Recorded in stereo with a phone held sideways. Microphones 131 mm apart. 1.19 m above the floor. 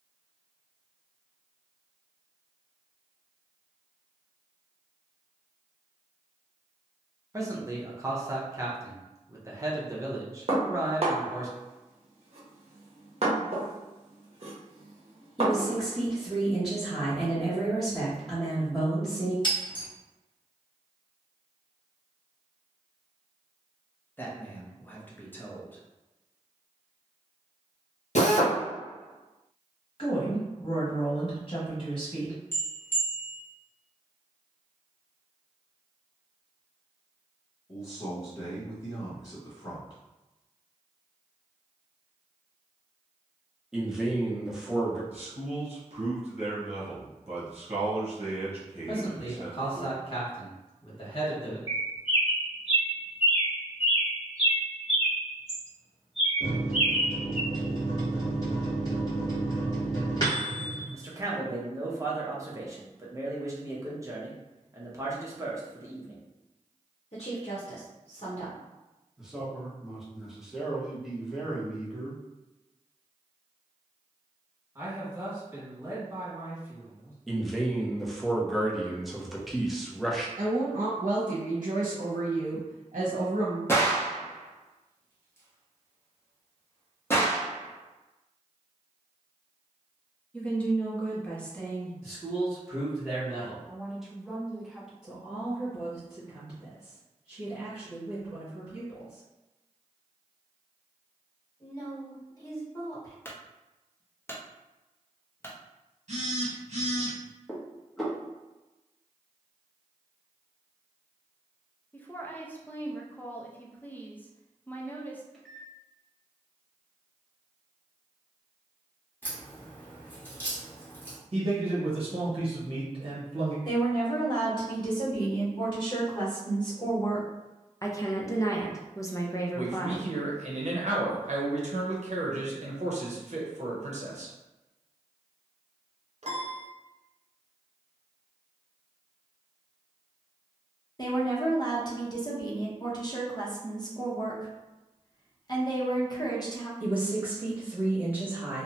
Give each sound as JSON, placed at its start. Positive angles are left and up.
{"t": 7.3, "sound": "a man speaking", "side_deg": -25, "distance_m": 0.7}
{"t": 10.5, "sound": "dishes clattering", "side_deg": -50, "distance_m": 0.8}
{"t": 15.4, "sound": "a woman speaking", "side_deg": -5, "distance_m": 1.1}
{"t": 19.4, "sound": "breaking glass", "side_deg": 35, "distance_m": 0.9}
{"t": 24.2, "sound": "a man speaking", "side_deg": 15, "distance_m": 0.6}
{"t": 28.1, "sound": "a drill", "side_deg": 65, "distance_m": 0.6}
{"t": 30.0, "sound": "a woman speaking", "side_deg": 40, "distance_m": 1.5}
{"t": 32.5, "sound": "a bell", "side_deg": 15, "distance_m": 0.7}
{"t": 37.7, "sound": "a man speaking", "side_deg": 35, "distance_m": 1.4}
{"t": 43.7, "sound": "a man speaking", "side_deg": -5, "distance_m": 0.8}
{"t": 45.1, "sound": "a man speaking", "side_deg": -50, "distance_m": 0.9}
{"t": 48.9, "sound": "a man speaking", "side_deg": 45, "distance_m": 1.3}
{"t": 51.7, "sound": "a bird", "side_deg": 45, "distance_m": 1.1}
{"t": 56.4, "sound": "a microwave", "side_deg": 30, "distance_m": 1.4}
{"t": 60.9, "sound": "a man speaking", "side_deg": -25, "distance_m": 0.7}
{"t": 67.1, "sound": "a woman speaking", "side_deg": 55, "distance_m": 0.8}
{"t": 69.2, "sound": "a man speaking", "side_deg": -5, "distance_m": 0.9}
{"t": 74.8, "sound": "a man speaking", "side_deg": -20, "distance_m": 1.4}
{"t": 77.3, "sound": "a man speaking", "side_deg": 0, "distance_m": 0.6}
{"t": 80.4, "sound": "a woman speaking", "side_deg": -85, "distance_m": 0.8}
{"t": 83.7, "sound": "a gunshot", "side_deg": 20, "distance_m": 0.8}
{"t": 90.3, "sound": "a woman speaking", "side_deg": 10, "distance_m": 0.9}
{"t": 92.0, "sound": "a man speaking", "side_deg": -15, "distance_m": 0.8}
{"t": 93.7, "sound": "a woman speaking", "side_deg": -5, "distance_m": 1.0}
{"t": 95.0, "sound": "a woman speaking", "side_deg": -30, "distance_m": 0.9}
{"t": 101.6, "sound": "a woman speaking", "side_deg": 25, "distance_m": 1.2}
{"t": 103.2, "sound": "a clunk", "side_deg": 15, "distance_m": 0.5}
{"t": 106.1, "sound": "a phone buzzing", "side_deg": -55, "distance_m": 1.0}
{"t": 107.5, "sound": "dishes clattering", "side_deg": 0, "distance_m": 0.8}
{"t": 111.9, "sound": "a woman speaking", "side_deg": 15, "distance_m": 0.5}
{"t": 115.3, "sound": "a microwave", "side_deg": 5, "distance_m": 0.8}
{"t": 119.2, "sound": "a crack", "side_deg": 15, "distance_m": 1.2}
{"t": 121.3, "sound": "a man speaking", "side_deg": -45, "distance_m": 0.8}
{"t": 123.7, "sound": "a woman speaking", "side_deg": 35, "distance_m": 1.3}
{"t": 127.8, "sound": "a woman speaking", "side_deg": 25, "distance_m": 0.5}
{"t": 129.5, "sound": "a man speaking", "side_deg": -60, "distance_m": 0.8}
{"t": 136.2, "sound": "a piano", "side_deg": -60, "distance_m": 0.6}
{"t": 141.0, "sound": "a woman speaking", "side_deg": 30, "distance_m": 0.7}
{"t": 146.8, "sound": "a woman speaking", "side_deg": -15, "distance_m": 1.3}